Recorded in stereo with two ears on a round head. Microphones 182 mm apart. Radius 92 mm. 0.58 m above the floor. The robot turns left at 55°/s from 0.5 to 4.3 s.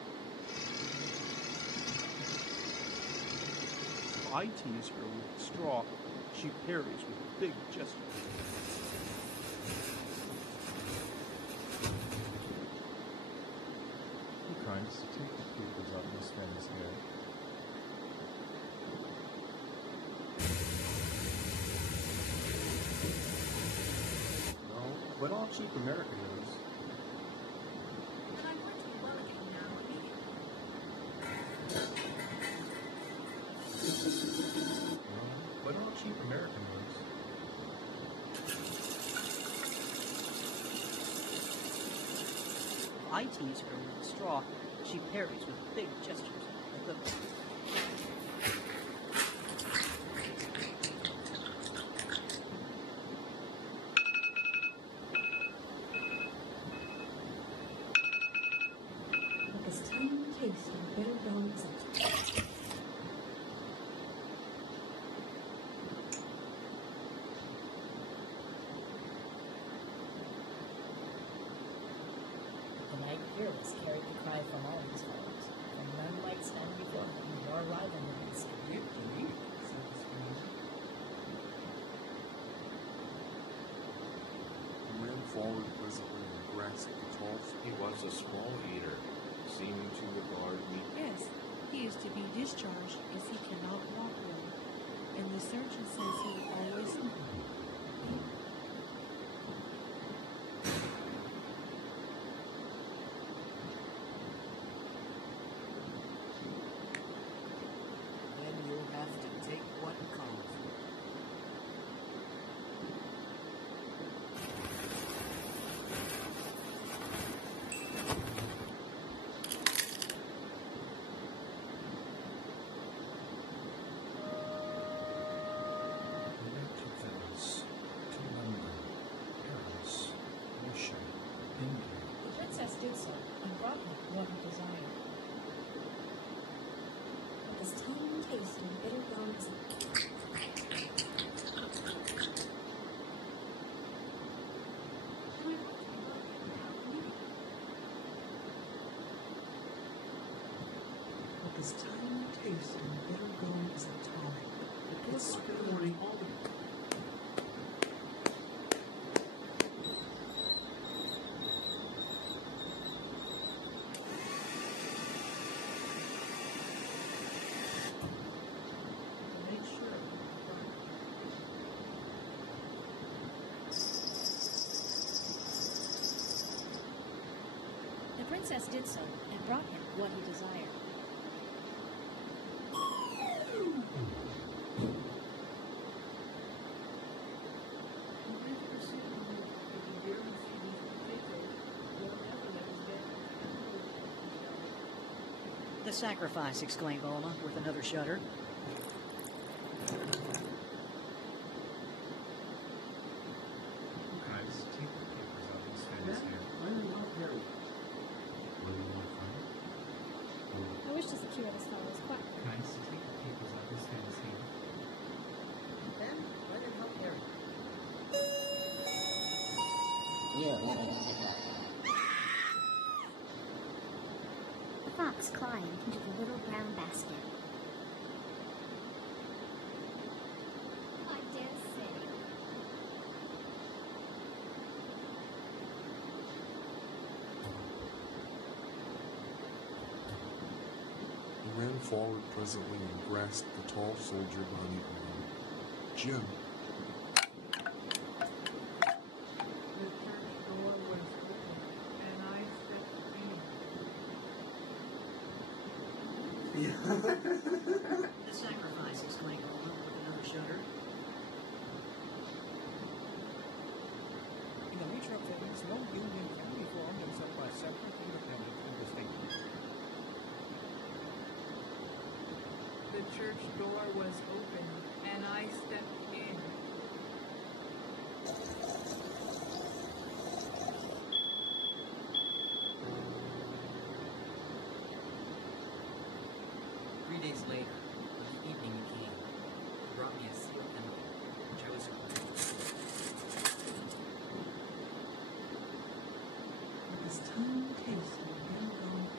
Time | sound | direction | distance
4.2 | a man speaking | 5° right (ahead or behind) | 0.7 m
8.1 | crumpling | 50° right (ahead or behind) | 5.5 m
14.5 | a man speaking | 20° left (ahead or behind) | 0.6 m
20.4 | ticking | 45° left (ahead or behind) | 1.3 m
24.6 | a man speaking | 20° right (ahead or behind) | 1.4 m
28.4 | a woman speaking | 70° left (ahead or behind) | 3.5 m
31.2 | dishes clattering | 45° left (ahead or behind) | 1.2 m
35.1 | a man speaking | 55° right (ahead or behind) | 2.5 m
38.3 | a running tap | 65° right (ahead or behind) | 1.9 m
43.0 | a man speaking | 5° left (ahead or behind) | 0.9 m
47.0 | footsteps | 20° right (ahead or behind) | 4 m
49.5 | chewing | 65° right (ahead or behind) | 3 m
54.0 | an alarm | 35° left (ahead or behind) | 2.5 m
59.5 | a woman speaking | 35° right (ahead or behind) | 2 m
61.9 | a splash | 30° right (ahead or behind) | 1.1 m
66.1 | a clink | 80° right | 3 m
72.8 | a man speaking | 25° right (ahead or behind) | 2 m
78.7 | a woman speaking | 50° right (ahead or behind) | 3.5 m
84.9 | a man speaking | 15° right (ahead or behind) | 0.9 m
87.6 | a man speaking | 30° left (ahead or behind) | 2 m
90.9 | a woman speaking | 35° left (ahead or behind) | 0.9 m
96.0 | crushing | 85° right | 5 m
100.6 | a gunshot | 70° right (ahead or behind) | 4.5 m
106.9 | a finger snap | 55° right (ahead or behind) | 1.6 m
108.3 | a man speaking | 10° left (ahead or behind) | 1.7 m
114.4 | crumpling | 5° left (ahead or behind) | 0.8 m
117.7 | a chime | 15° right (ahead or behind) | 4 m
119.1 | a crack | 50° right (ahead or behind) | 2.0 m
124.2 | a flute | 5° right (ahead or behind) | 3 m
126.4 | a man speaking | 55° right (ahead or behind) | 2.5 m
132.2 | a woman speaking | 30° right (ahead or behind) | 3 m
137.5 | a woman speaking | 30° left (ahead or behind) | 3 m
139.7 | chewing | 80° right | 4 m
145.4 | a woman speaking | 65° right (ahead or behind) | 4.5 m
151.4 | a woman speaking | 55° left (ahead or behind) | 2.5 m
154.9 | a man speaking | 55° left (ahead or behind) | 1.4 m
156.4 | a clap | 45° left (ahead or behind) | 0.8 m
159.8 | a squeak | 15° left (ahead or behind) | 1.2 m
163.9 | a hair dryer | 45° left (ahead or behind) | 2.5 m
168.0 | a squeak | 70° left (ahead or behind) | 1.8 m
169.3 | a woman speaking | 70° left (ahead or behind) | 3 m
173.7 | a bell | 65° left (ahead or behind) | 3 m
178.2 | a woman speaking | 35° right (ahead or behind) | 1.0 m
182.7 | crushing | 30° right (ahead or behind) | 4 m
188.3 | a woman speaking | 60° right (ahead or behind) | 3.5 m
189.7 | a woman speaking | 45° right (ahead or behind) | 5.5 m
195.8 | a man speaking | 5° left (ahead or behind) | 0.6 m
198.7 | dripping | 10° right (ahead or behind) | 1.0 m
204.1 | a man speaking | 60° right (ahead or behind) | 4 m
206.0 | a man speaking | 70° right (ahead or behind) | 5.5 m
208.6 | a man speaking | 80° right | 3 m
210.8 | a woman speaking | 25° left (ahead or behind) | 0.6 m
212.3 | a man speaking | 35° right (ahead or behind) | 5.5 m
216.0 | a man speaking | 55° left (ahead or behind) | 2.5 m
218.1 | a doorbell | 25° right (ahead or behind) | 1.3 m
221.8 | a scream | 40° right (ahead or behind) | 1.5 m
224.9 | a woman speaking | 5° right (ahead or behind) | 1.4 m
231.1 | a woman speaking | 25° right (ahead or behind) | 1.4 m
237.4 | a cupboard door | 20° right (ahead or behind) | 1.3 m
241.4 | a man speaking | 30° left (ahead or behind) | 1.0 m
247.2 | a chime | 70° left (ahead or behind) | 0.5 m
249.7 | a woman speaking | 70° right (ahead or behind) | 2.5 m
256.0 | laughter | 15° left (ahead or behind) | 1.2 m
258.2 | a man speaking | 85° right | 7.5 m
264.7 | a man speaking | 40° left (ahead or behind) | 0.7 m
269.3 | a violin | 65° right (ahead or behind) | 3.5 m
272.9 | a woman speaking | 55° left (ahead or behind) | 1.9 m
278.2 | boiling | 40° left (ahead or behind) | 1.6 m
281.1 | a fire alarm | 25° left (ahead or behind) | 2 m
282.8 | a piano | 15° right (ahead or behind) | 4 m
287.1 | a man speaking | 55° right (ahead or behind) | 1.9 m
292.1 | cutlery clinking | 60° right (ahead or behind) | 1.0 m
296.9 | a woman speaking | 55° right (ahead or behind) | 4 m